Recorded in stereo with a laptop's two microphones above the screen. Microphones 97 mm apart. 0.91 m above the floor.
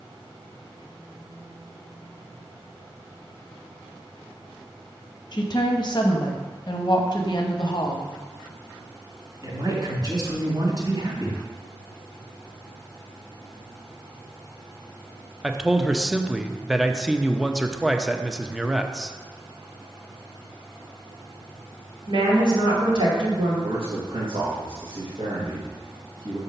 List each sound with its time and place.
5.3 s a woman speaking: 50° left (ahead or behind), 0.8 m
9.4 s a man speaking: 45° right (ahead or behind), 2 m
15.4 s a man speaking: 5° right (ahead or behind), 0.6 m
22.1 s a woman speaking: 75° right (ahead or behind), 2.5 m
23.6 s a man speaking: 55° right (ahead or behind), 1.6 m